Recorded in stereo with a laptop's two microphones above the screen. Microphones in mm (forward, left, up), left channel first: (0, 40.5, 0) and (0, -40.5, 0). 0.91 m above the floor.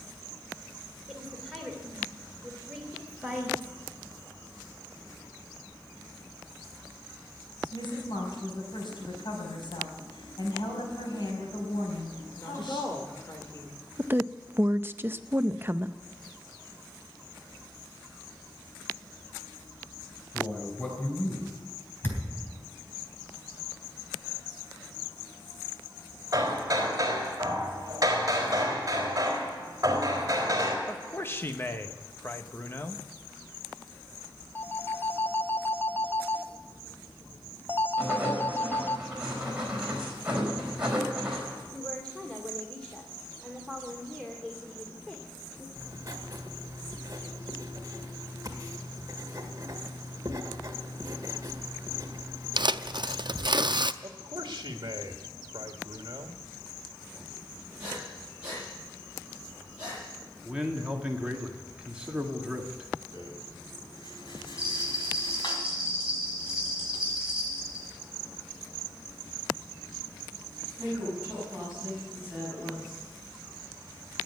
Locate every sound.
1.1 s a woman speaking: 5° right (ahead or behind), 3 m
3.1 s a woman speaking: 15° left (ahead or behind), 3 m
7.7 s a woman speaking: 70° left (ahead or behind), 5 m
12.4 s a woman speaking: 35° left (ahead or behind), 2.5 m
14.0 s a woman speaking: 25° right (ahead or behind), 0.5 m
20.3 s a man speaking: 15° left (ahead or behind), 6.5 m
22.0 s a thud: 25° left (ahead or behind), 3.5 m
26.3 s hammering: 45° right (ahead or behind), 3.5 m
30.9 s a man speaking: 30° left (ahead or behind), 1.0 m
34.5 s a phone ringing: 25° left (ahead or behind), 0.8 m
38.0 s writing: 15° right (ahead or behind), 4.5 m
41.7 s a woman speaking: 10° left (ahead or behind), 2.5 m
45.8 s writing: 45° right (ahead or behind), 1.8 m
52.6 s tearing paper: 65° right (ahead or behind), 0.5 m
54.0 s a man speaking: 70° right (ahead or behind), 1.6 m
57.8 s breathing: 15° right (ahead or behind), 9.5 m
60.4 s a man speaking: 15° right (ahead or behind), 2.0 m
63.1 s a rattle: 70° left (ahead or behind), 4.5 m
64.6 s a bell: 30° left (ahead or behind), 6.5 m
70.7 s a woman speaking: 10° right (ahead or behind), 8 m